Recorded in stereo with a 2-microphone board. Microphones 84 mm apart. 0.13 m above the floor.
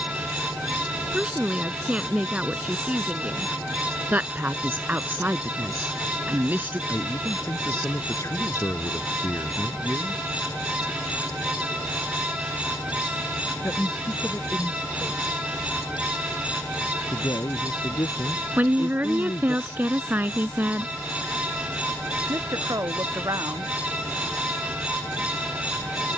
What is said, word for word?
Personally, I can't make out what she sees in you. That path is outside the fence. I missed it. I even think that some of the trees are a little queer, don't you? Let me speak of it in Today is the difference. When he heard he had failed to get a sight, he said, Mister Crow looked around.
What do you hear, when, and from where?
1.1 s a woman speaking: 15° right (ahead or behind)
4.1 s a woman speaking: 25° right (ahead or behind)
6.9 s a man speaking: 35° left (ahead or behind)
13.6 s a woman speaking: 30° left (ahead or behind)
17.1 s a man speaking: 50° left (ahead or behind)
18.6 s a woman speaking: 25° right (ahead or behind)
22.3 s a woman speaking: 45° right (ahead or behind)